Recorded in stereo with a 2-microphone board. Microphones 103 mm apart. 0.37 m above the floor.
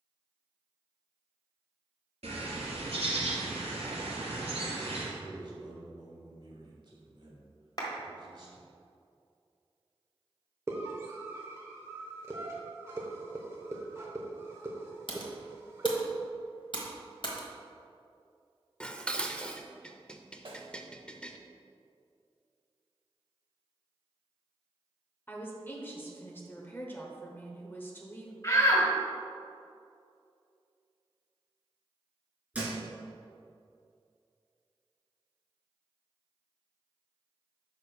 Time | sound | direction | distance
2.2 | a bird | 85° right | 2.5 m
5.2 | a man speaking | 50° right (ahead or behind) | 2 m
7.8 | a clap | 40° left (ahead or behind) | 1.5 m
10.7 | a scream | 30° right (ahead or behind) | 0.8 m
15.1 | typing on a keyboard | 50° left (ahead or behind) | 1.2 m
18.8 | dishes clattering | 10° left (ahead or behind) | 0.5 m
20.4 | a snare drum | 55° right (ahead or behind) | 1.0 m
25.3 | a woman speaking | 20° left (ahead or behind) | 1.1 m
28.4 | a shout | 30° left (ahead or behind) | 1.7 m
32.5 | a thud | 15° right (ahead or behind) | 2.5 m